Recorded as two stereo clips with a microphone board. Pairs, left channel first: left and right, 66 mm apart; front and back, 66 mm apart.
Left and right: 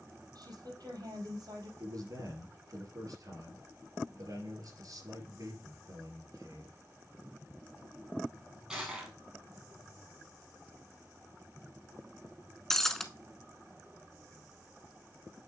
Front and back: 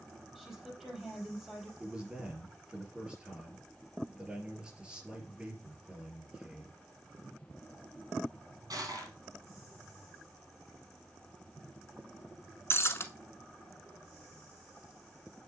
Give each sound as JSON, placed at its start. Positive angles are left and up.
{"t": 0.3, "sound": "a woman speaking", "azimuth_deg": -95, "distance_m": 4.5}
{"t": 1.8, "sound": "a man speaking", "azimuth_deg": -105, "distance_m": 3.5}
{"t": 8.7, "sound": "crushing", "azimuth_deg": -165, "distance_m": 3.5}
{"t": 12.7, "sound": "breaking glass", "azimuth_deg": 10, "distance_m": 0.8}